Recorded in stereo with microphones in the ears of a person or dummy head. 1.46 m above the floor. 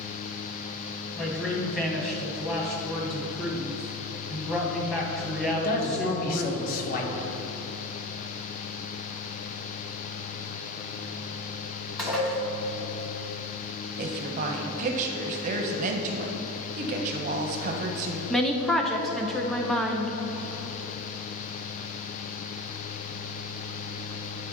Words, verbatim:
My dream vanished at the last words of Prudence and brought me back to reality. That's so easily swiped. If you're buying pictures, there's an end to it. You get your walls covered soon. Many projects entered my mind.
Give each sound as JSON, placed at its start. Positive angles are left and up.
{"t": 1.2, "sound": "a man speaking", "side_deg": 5, "distance_m": 1.2}
{"t": 5.5, "sound": "a man speaking", "side_deg": 45, "distance_m": 1.1}
{"t": 12.0, "sound": "dishes clattering", "side_deg": 5, "distance_m": 1.2}
{"t": 14.0, "sound": "a woman speaking", "side_deg": -45, "distance_m": 0.9}
{"t": 18.3, "sound": "a woman speaking", "side_deg": 0, "distance_m": 0.5}